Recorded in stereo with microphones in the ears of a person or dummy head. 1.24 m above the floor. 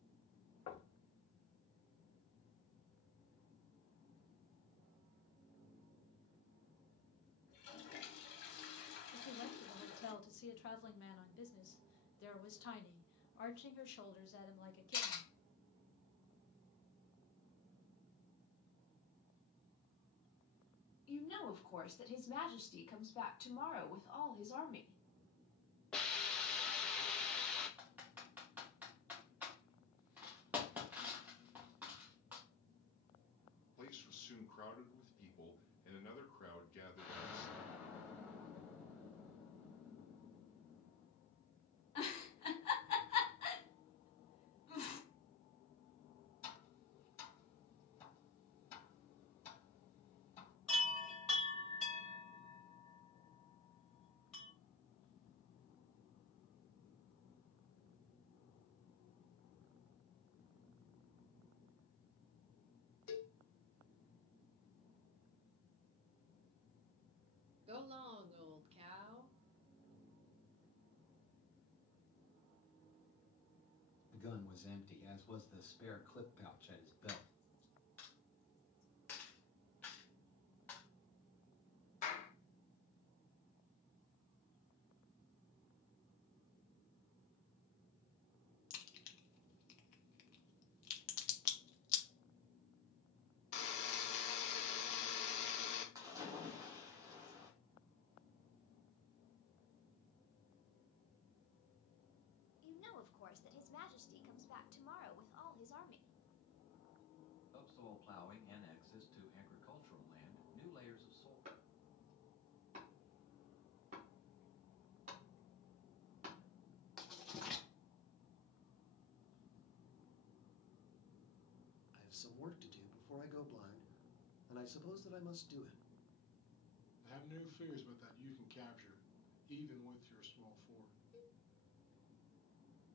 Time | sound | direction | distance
0.7 | knocking | 30° left (ahead or behind) | 0.6 m
7.5 | a toilet flushing | 60° left (ahead or behind) | 1.2 m
9.1 | a woman speaking | 60° left (ahead or behind) | 0.8 m
14.9 | a camera shutter | 30° left (ahead or behind) | 1.2 m
21.1 | a woman speaking | 25° left (ahead or behind) | 1.7 m
25.9 | a hiss | centre (ahead or behind) | 0.9 m
27.8 | typing on a keyboard | 10° right (ahead or behind) | 0.8 m
33.8 | a man speaking | 45° left (ahead or behind) | 0.7 m
37.0 | an explosion | 5° right (ahead or behind) | 1.8 m
42.0 | a giggle | 35° left (ahead or behind) | 1.9 m
46.4 | tapping | 15° left (ahead or behind) | 1.7 m
50.7 | a chime | 5° left (ahead or behind) | 1.6 m
63.1 | a cowbell | 75° left (ahead or behind) | 0.9 m
67.7 | a woman speaking | 35° right (ahead or behind) | 0.5 m
74.1 | a man speaking | 10° left (ahead or behind) | 1.6 m
77.1 | a dropped coin | 10° left (ahead or behind) | 0.7 m
82.0 | a clap | 40° left (ahead or behind) | 0.6 m
88.7 | a crack | 55° left (ahead or behind) | 0.7 m
93.5 | a buzzer | 40° left (ahead or behind) | 0.7 m
96.0 | a splash | 15° right (ahead or behind) | 0.7 m
102.6 | a woman speaking | 65° left (ahead or behind) | 0.6 m
107.5 | a man speaking | 25° left (ahead or behind) | 1.6 m
111.5 | chopping | 40° right (ahead or behind) | 1.1 m
117.0 | writing | centre (ahead or behind) | 0.6 m
121.9 | a man speaking | 75° left (ahead or behind) | 0.9 m
127.0 | a man speaking | 20° left (ahead or behind) | 1.1 m
131.1 | a cowbell | 10° left (ahead or behind) | 1.7 m